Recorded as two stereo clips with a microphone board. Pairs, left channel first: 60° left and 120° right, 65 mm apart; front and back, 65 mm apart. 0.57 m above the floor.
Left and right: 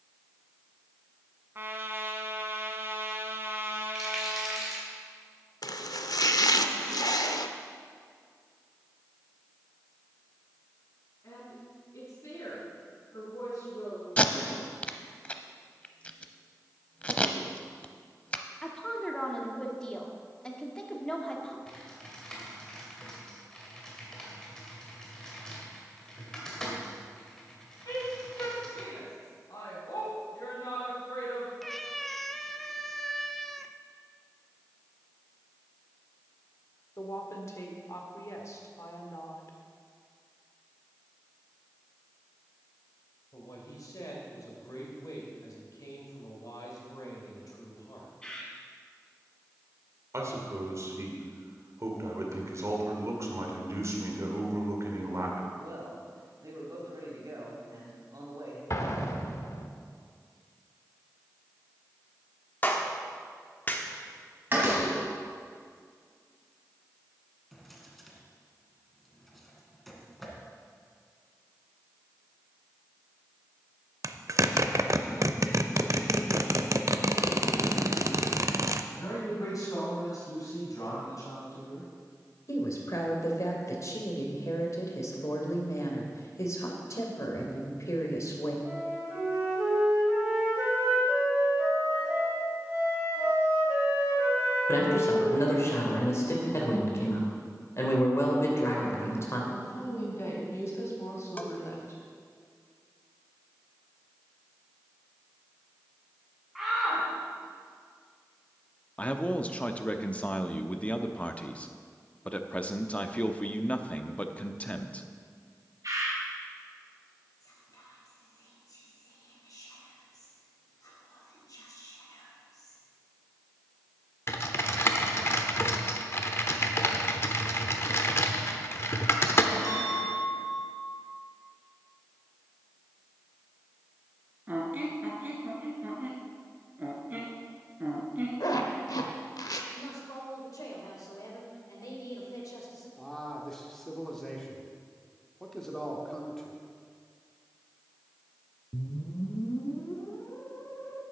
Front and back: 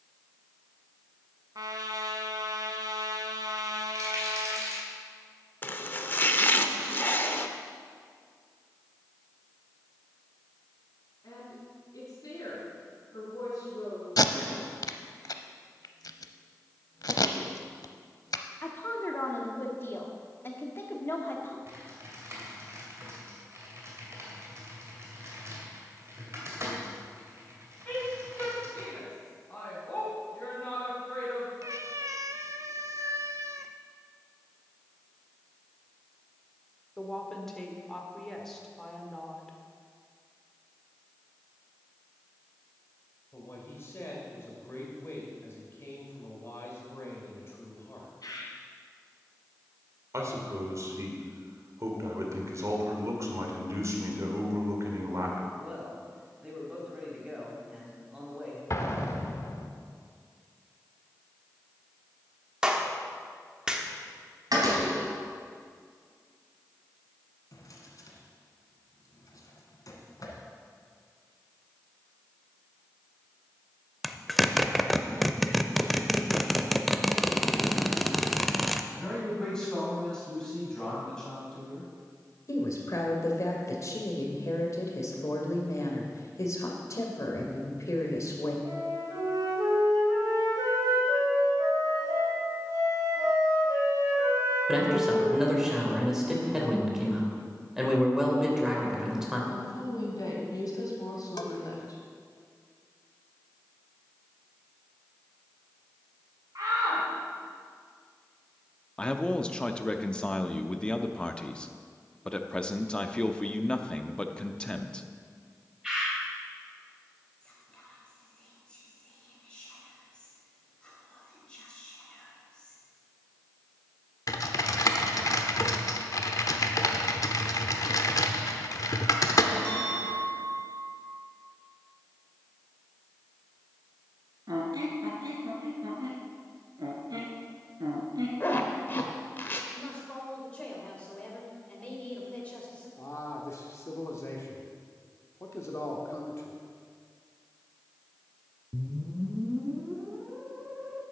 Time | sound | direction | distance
1.6 | a trumpet | 175° right | 1.0 m
4.0 | a rattle | 150° left | 3 m
5.6 | chopping | 55° left | 0.6 m
11.2 | a woman speaking | 20° left | 4 m
14.2 | tape being pulled | 10° right | 0.7 m
18.6 | a woman speaking | 10° right | 1.4 m
21.7 | typing on a keyboard | 135° left | 2.5 m
27.9 | a woman speaking | 70° left | 4 m
31.6 | a cat meowing | 145° left | 0.5 m
37.0 | a woman speaking | 80° left | 1.6 m
43.3 | a man speaking | 45° left | 3 m
48.2 | a bird | 15° right | 2.5 m
50.1 | a man speaking | 150° right | 2 m
55.5 | a man speaking | 105° right | 3.5 m
58.7 | an explosion | 30° left | 1.0 m
62.6 | a clap | 105° left | 1.1 m
64.5 | a door slam | straight behind | 3.5 m
67.5 | a drawer | 30° right | 2 m
74.0 | a zipper | 90° right | 0.5 m
78.9 | a man speaking | 80° left | 4 m
82.5 | a woman speaking | 30° left | 2 m
88.7 | a flute | 175° left | 3.5 m
94.7 | a man speaking | 95° left | 2.5 m
99.5 | a woman speaking | 20° left | 3 m
101.4 | a bell | 5° right | 0.8 m
106.5 | a shout | 150° left | 5 m
109.0 | a man speaking | 45° left | 0.6 m
115.8 | a bird | 105° right | 3.5 m
117.4 | whispering | 75° left | 4 m
124.3 | typing on a keyboard | 15° left | 0.9 m
129.6 | a clink | 70° left | 3.5 m
134.5 | a squeak | straight behind | 1.7 m
138.4 | a zipper | 55° left | 1.1 m
139.7 | a woman speaking | 65° left | 2.5 m
143.0 | a man speaking | 20° right | 1.3 m
148.7 | a whoosh | 105° left | 1.2 m